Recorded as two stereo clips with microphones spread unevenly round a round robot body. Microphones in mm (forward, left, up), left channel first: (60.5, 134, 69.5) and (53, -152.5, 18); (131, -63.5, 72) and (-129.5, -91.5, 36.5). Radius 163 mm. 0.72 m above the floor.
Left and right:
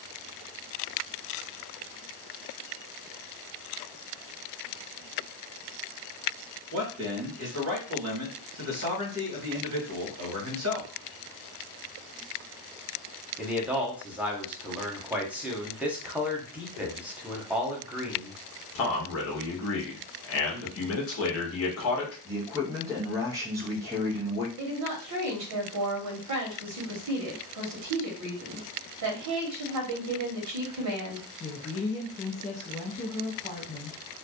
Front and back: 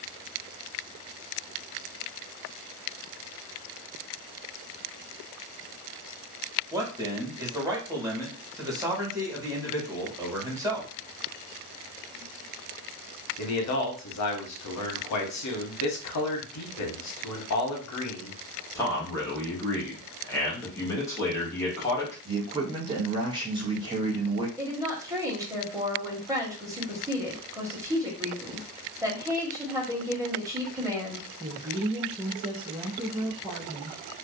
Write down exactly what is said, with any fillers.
What, then, is the rightful limit to the sovereignty of the individual over himself? In the adult, as I was to learn quite soon, this color deepens to an olive green. Tom readily agreed, and a few minutes later he had caught it. The equipment and rations we carried in weight. It is not strange, therefore, when French was superseded for strategic reasons, that Haig should have been given the chief command. The obedient princess went to her apartment.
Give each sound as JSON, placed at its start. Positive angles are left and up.
{"t": 6.7, "sound": "a man speaking", "azimuth_deg": -100, "distance_m": 1.4}
{"t": 13.4, "sound": "a man speaking", "azimuth_deg": -10, "distance_m": 1.0}
{"t": 18.8, "sound": "a man speaking", "azimuth_deg": 90, "distance_m": 1.0}
{"t": 22.2, "sound": "a man speaking", "azimuth_deg": -135, "distance_m": 1.1}
{"t": 24.6, "sound": "a woman speaking", "azimuth_deg": -100, "distance_m": 1.2}
{"t": 31.4, "sound": "a woman speaking", "azimuth_deg": 150, "distance_m": 0.6}